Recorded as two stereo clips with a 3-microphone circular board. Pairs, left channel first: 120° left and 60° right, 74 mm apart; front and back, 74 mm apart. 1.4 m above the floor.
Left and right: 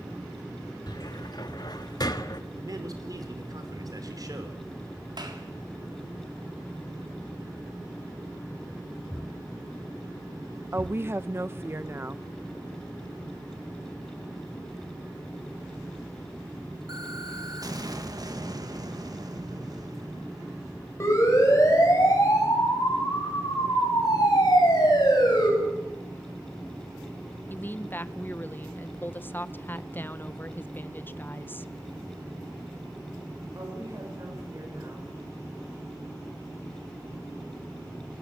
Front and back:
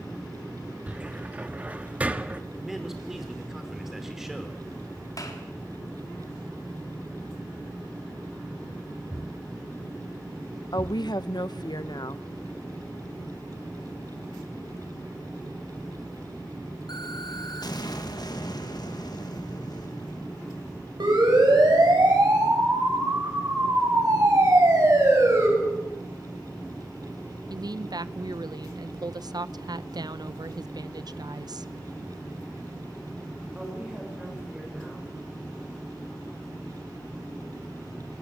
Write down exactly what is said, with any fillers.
Min was pleased with the confidence that she showed. Oh, we have no fear now. He leaned back wearily and pulled a soft hat down over his bandaged eyes. Oh, we have no fear now.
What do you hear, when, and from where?
0.9 s a cupboard door: 110° left, 1.3 m
2.6 s a man speaking: 95° right, 4 m
5.2 s a clap: 40° right, 3.5 m
10.7 s a woman speaking: 5° right, 0.8 m
16.9 s an explosion: 25° right, 1.8 m
21.0 s a siren: 170° left, 9.5 m; by 25.5 s 135° left, 10 m
27.5 s a woman speaking: straight behind, 0.7 m
33.5 s a woman speaking: 105° right, 6 m